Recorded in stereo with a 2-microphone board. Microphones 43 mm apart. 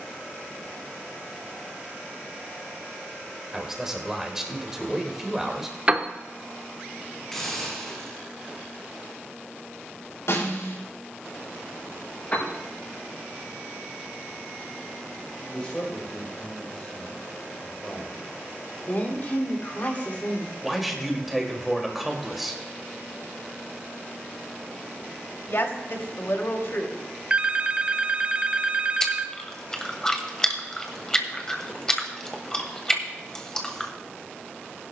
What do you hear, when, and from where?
3.5 s a man speaking: 10° right (ahead or behind), 2 m
5.9 s a piano: 25° right (ahead or behind), 0.8 m
7.3 s a hiss: 10° left (ahead or behind), 3 m
10.3 s a snare drum: 75° left (ahead or behind), 4.5 m
12.3 s a piano: 35° left (ahead or behind), 5 m
15.4 s a man speaking: 25° left (ahead or behind), 2.5 m
18.8 s a woman speaking: 45° left (ahead or behind), 1.8 m
20.6 s a man speaking: centre (ahead or behind), 1.8 m
25.5 s a woman speaking: 60° left (ahead or behind), 2 m
27.3 s a phone ringing: 25° right (ahead or behind), 0.5 m
29.0 s chewing: 15° left (ahead or behind), 1.3 m